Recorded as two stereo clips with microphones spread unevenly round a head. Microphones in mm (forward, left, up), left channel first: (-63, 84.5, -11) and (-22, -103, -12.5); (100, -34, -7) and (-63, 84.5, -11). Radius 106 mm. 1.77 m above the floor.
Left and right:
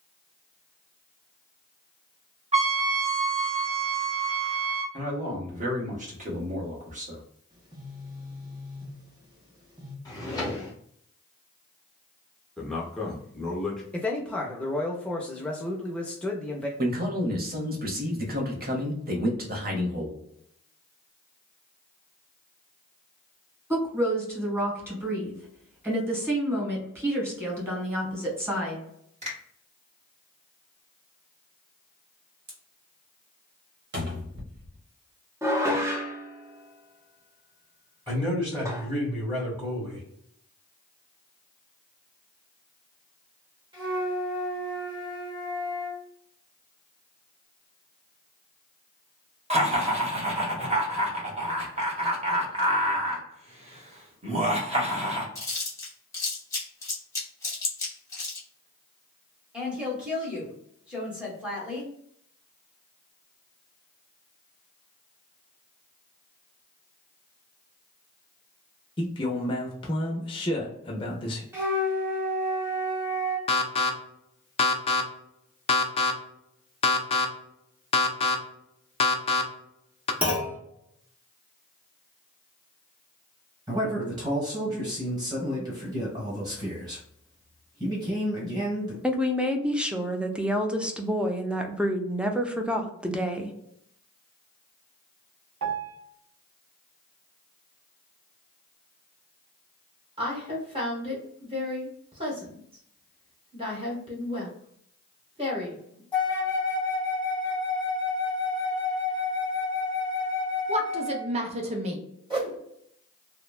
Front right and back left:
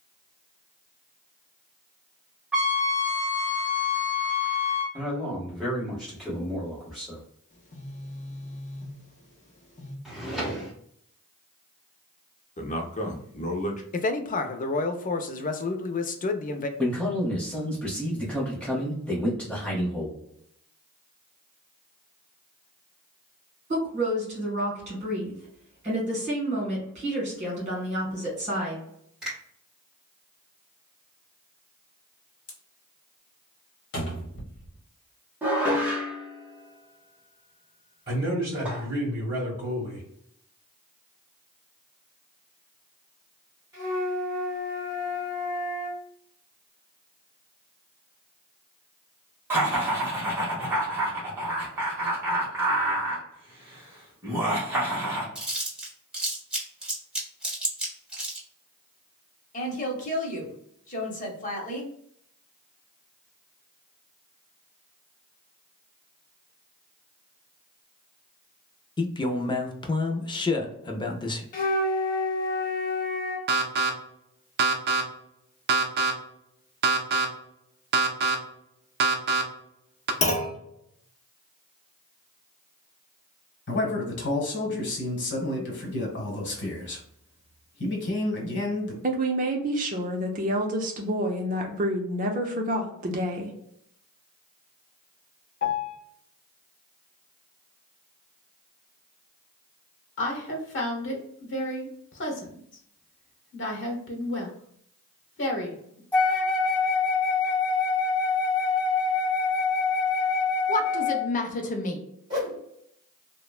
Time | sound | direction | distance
2.5 | a trumpet | 130° right | 0.9 m
4.9 | a man speaking | 125° right | 1.4 m
7.5 | a phone buzzing | 20° right | 0.8 m
10.1 | a drawer | 55° left | 0.9 m
12.6 | a man speaking | 15° left | 0.7 m
13.9 | a man speaking | 15° left | 0.5 m
16.8 | a man speaking | 120° right | 1.0 m
23.7 | a woman speaking | 155° right | 1.7 m
29.2 | a finger snap | 130° right | 1.8 m
32.5 | a pop | 60° right | 1.4 m
33.9 | a cupboard door | 55° right | 1.0 m
35.4 | dishes clattering | 140° right | 0.8 m
38.1 | a man speaking | 150° right | 1.5 m
43.7 | a flute | 140° right | 1.8 m
49.5 | laughter | 135° right | 1.1 m
55.4 | chewing | 65° left | 1.2 m
59.5 | a woman speaking | 5° left | 1.0 m
69.0 | a man speaking | 35° left | 0.5 m
71.5 | a flute | straight ahead | 0.8 m
73.5 | an alarm | 155° left | 0.5 m
80.2 | a clunk | 5° left | 0.8 m
83.7 | a man speaking | 5° right | 1.2 m
89.0 | a woman speaking | 165° right | 0.5 m
95.6 | a piano | 85° right | 0.9 m
100.2 | a woman speaking | 15° right | 1.1 m
106.1 | a flute | 30° left | 1.4 m
110.7 | a woman speaking | 40° right | 0.5 m
112.3 | a whoosh | 145° right | 1.7 m